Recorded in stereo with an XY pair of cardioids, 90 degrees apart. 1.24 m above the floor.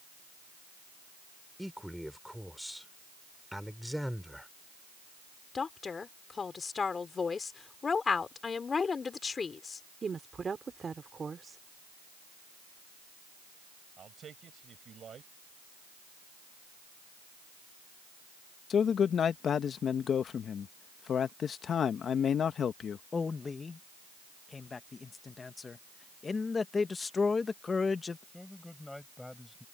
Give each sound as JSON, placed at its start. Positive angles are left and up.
{"t": 1.6, "sound": "a man speaking", "azimuth_deg": 0}
{"t": 5.5, "sound": "a woman speaking", "azimuth_deg": 40}
{"t": 10.0, "sound": "a woman speaking", "azimuth_deg": -40}
{"t": 14.0, "sound": "a man speaking", "azimuth_deg": -55}
{"t": 18.7, "sound": "a man speaking", "azimuth_deg": 60}
{"t": 23.1, "sound": "a man speaking", "azimuth_deg": 35}
{"t": 28.3, "sound": "a man speaking", "azimuth_deg": 10}